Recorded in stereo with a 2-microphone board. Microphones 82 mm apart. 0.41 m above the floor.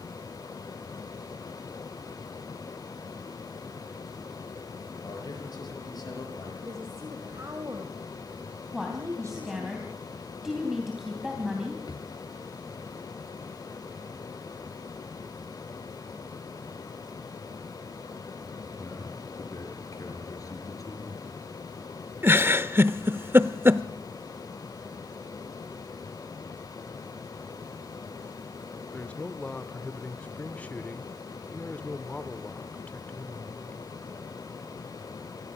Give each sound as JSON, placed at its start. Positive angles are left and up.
{"t": 5.0, "sound": "a man speaking", "side_deg": 55, "distance_m": 7.5}
{"t": 6.6, "sound": "a woman speaking", "side_deg": -40, "distance_m": 2.0}
{"t": 8.7, "sound": "a woman speaking", "side_deg": -5, "distance_m": 3.0}
{"t": 11.9, "sound": "a drawer", "side_deg": 55, "distance_m": 1.9}
{"t": 18.6, "sound": "a man speaking", "side_deg": 45, "distance_m": 6.5}
{"t": 22.2, "sound": "a giggle", "side_deg": -25, "distance_m": 0.7}
{"t": 28.9, "sound": "a man speaking", "side_deg": 20, "distance_m": 1.1}